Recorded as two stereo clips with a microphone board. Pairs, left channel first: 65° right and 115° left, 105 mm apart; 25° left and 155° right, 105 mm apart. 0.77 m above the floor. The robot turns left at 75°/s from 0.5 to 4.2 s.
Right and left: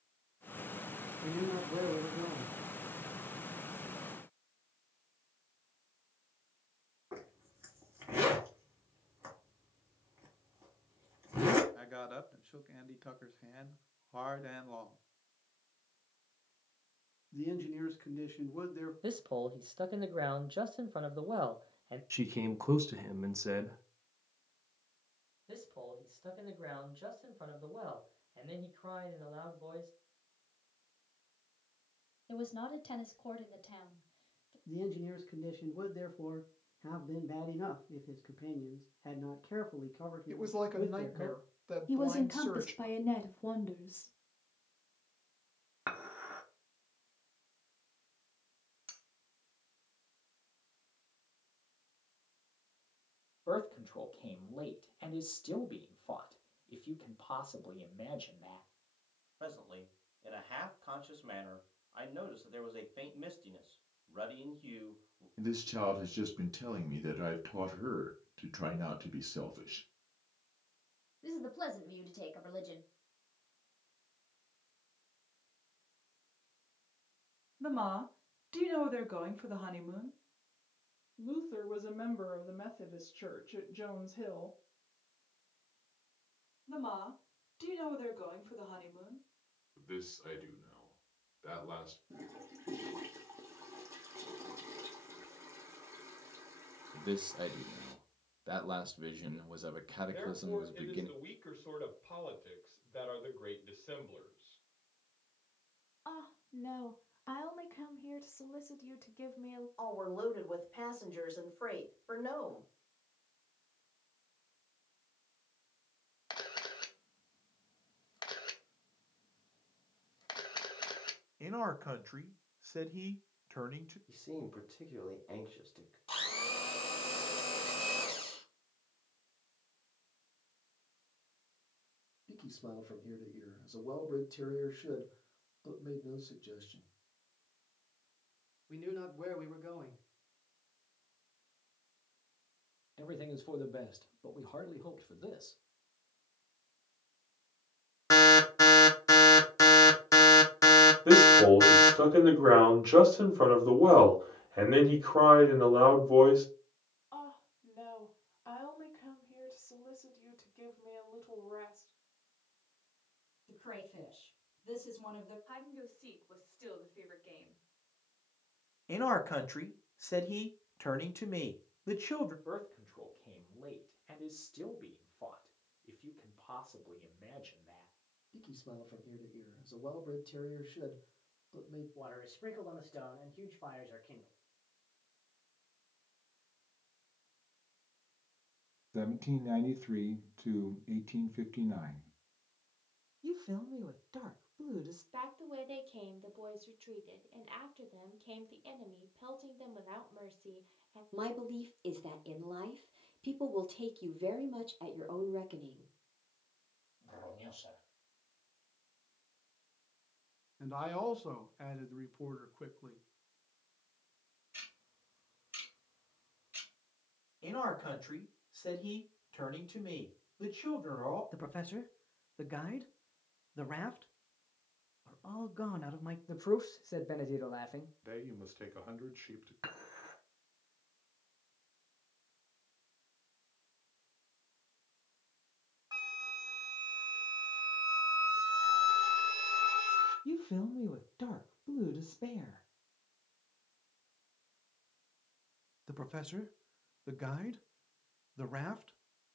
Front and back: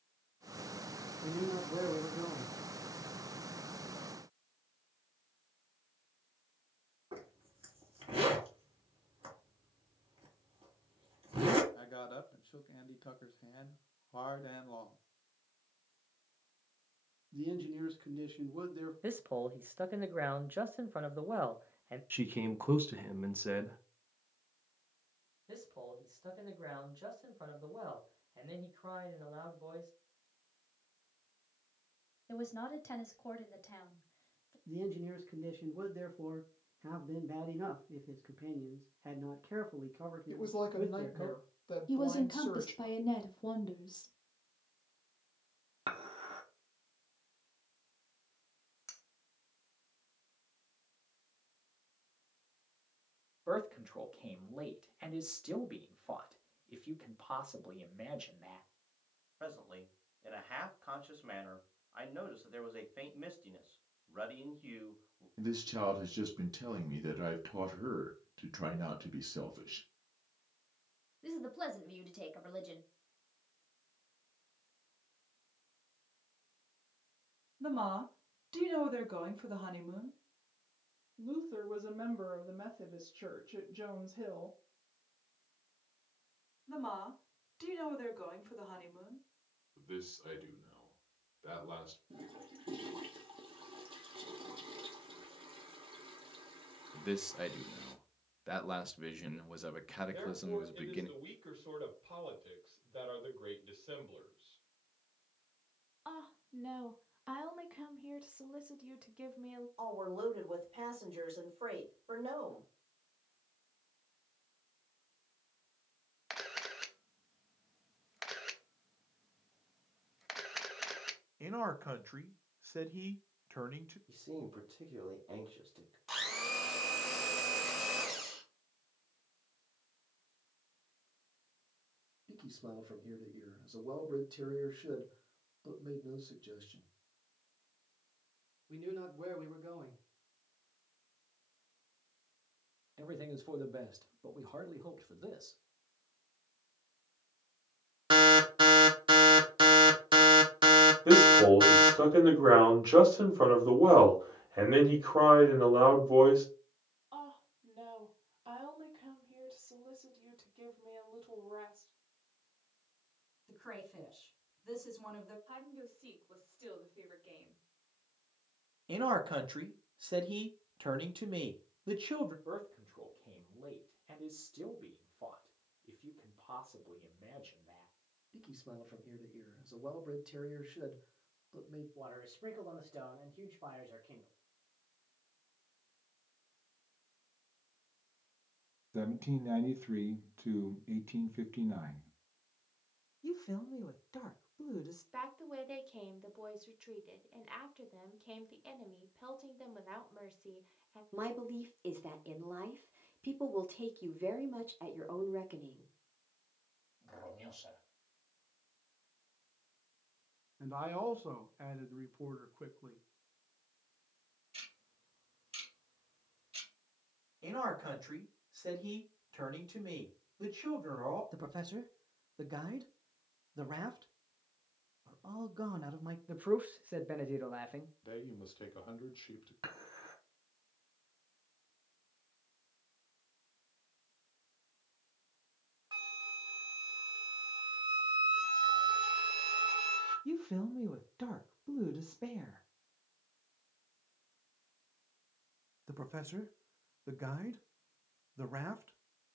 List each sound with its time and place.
1.2 s a man speaking: 160° right, 1.2 m; by 2.5 s 100° left, 1.2 m
7.1 s a zipper: 175° left, 2 m
11.8 s a man speaking: 35° left, 0.7 m
17.3 s a man speaking: 130° right, 1.1 m
19.0 s a man speaking: 135° left, 0.6 m
22.1 s a man speaking: 150° left, 0.6 m
25.5 s a man speaking: 155° left, 2 m
32.3 s a woman speaking: 40° right, 1.2 m
34.7 s a man speaking: 105° right, 0.7 m
40.3 s a woman speaking: 35° left, 1.1 m
41.9 s a woman speaking: 5° right, 0.7 m
45.9 s dishes clattering: 175° right, 1.3 m
48.9 s cutlery clinking: 85° left, 0.9 m
53.5 s a man speaking: 75° right, 1.1 m
59.4 s a man speaking: 130° left, 1.4 m
65.4 s a man speaking: 160° left, 1.0 m
71.2 s a woman speaking: 80° right, 1.2 m
77.6 s a woman speaking: 175° right, 1.4 m
81.2 s a woman speaking: 120° right, 1.0 m
86.7 s a woman speaking: 65° right, 2 m
89.8 s a man speaking: 150° right, 2.5 m
92.1 s a toilet flushing: 175° left, 1.0 m
96.9 s a man speaking: 120° left, 0.5 m
100.1 s a man speaking: 135° right, 3 m
106.0 s a woman speaking: 95° right, 0.9 m
109.8 s a woman speaking: 145° right, 2.5 m
116.3 s a camera shutter: 70° right, 0.6 m
121.4 s a man speaking: 155° left, 0.6 m
124.1 s a man speaking: 150° right, 1.3 m
126.1 s a blender: 70° right, 1.4 m
132.3 s a man speaking: 120° right, 1.9 m
138.7 s a man speaking: 155° right, 2.5 m
143.0 s a man speaking: 110° right, 1.0 m
148.1 s an alarm: 125° right, 1.4 m
151.1 s a man speaking: 160° left, 2.5 m
157.1 s a woman speaking: 130° right, 2.5 m
163.5 s a woman speaking: 65° right, 2.5 m
165.5 s a woman speaking: 145° right, 3 m
168.9 s a man speaking: 130° right, 0.9 m
172.4 s a man speaking: 155° right, 1.3 m
178.3 s a man speaking: 75° right, 1.6 m
181.9 s a man speaking: 125° right, 1.7 m
188.9 s a man speaking: 155° left, 0.9 m
193.2 s a woman speaking: 70° left, 0.9 m
195.1 s a woman speaking: 120° left, 1.2 m
201.1 s a woman speaking: 135° left, 1.1 m
207.0 s a man speaking: 65° right, 2.0 m
210.6 s a man speaking: 160° right, 0.8 m
214.5 s ticking: straight behind, 2 m
217.4 s a man speaking: 110° right, 2.5 m
221.3 s a man speaking: 135° right, 0.8 m
226.3 s a man speaking: 90° right, 0.7 m
228.0 s a man speaking: 45° left, 0.9 m
229.6 s dishes clattering: 170° left, 2.5 m
235.9 s a flute: 160° left, 1.1 m
240.2 s a woman speaking: 75° right, 0.6 m
245.9 s a man speaking: 175° right, 0.6 m